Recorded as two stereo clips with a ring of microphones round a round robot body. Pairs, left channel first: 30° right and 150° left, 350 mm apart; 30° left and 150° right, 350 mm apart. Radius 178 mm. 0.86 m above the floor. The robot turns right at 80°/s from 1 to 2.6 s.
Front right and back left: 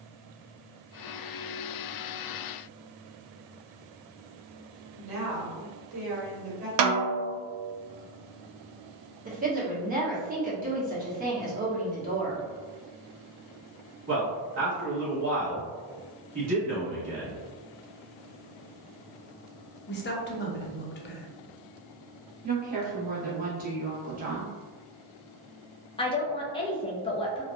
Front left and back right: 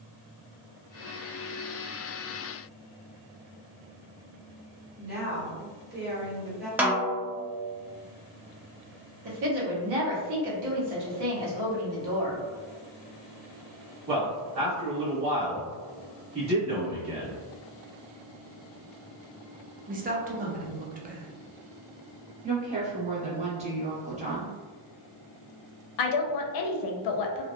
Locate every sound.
5.0 s a woman speaking: 150° left, 1.3 m
6.8 s a snare drum: 125° left, 0.5 m
9.2 s a woman speaking: 145° right, 1.0 m
14.1 s a man speaking: 175° right, 1.4 m
19.9 s a woman speaking: 85° right, 0.5 m
22.4 s a woman speaking: 170° left, 0.9 m
26.0 s a woman speaking: 45° left, 0.5 m